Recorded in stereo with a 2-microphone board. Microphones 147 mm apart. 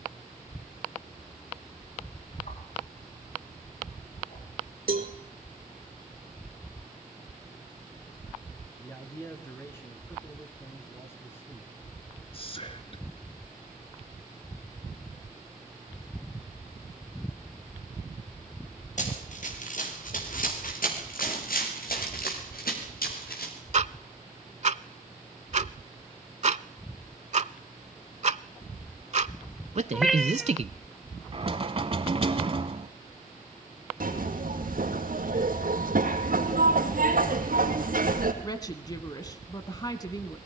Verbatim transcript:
The idea of duration of cooking with things whilst asleep. Send. What the heck is this ticking? Wretched gibberish, but the height of English.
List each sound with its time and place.
2.5 s a whoosh: 65° left (ahead or behind), 9.5 m
4.9 s a cowbell: 90° right, 1.9 m
8.8 s a man speaking: 15° left (ahead or behind), 2.0 m
12.3 s whispering: 40° left (ahead or behind), 2.5 m
19.0 s running footsteps: 55° left (ahead or behind), 6.5 m; by 23.5 s 90° left, 7 m
23.7 s ticking: 50° right (ahead or behind), 0.5 m
29.9 s a cat meowing: centre (ahead or behind), 0.6 m
31.3 s knocking: 40° right (ahead or behind), 1.0 m
34.0 s a zipper: 75° right (ahead or behind), 3 m
38.4 s a woman speaking: 25° left (ahead or behind), 1.4 m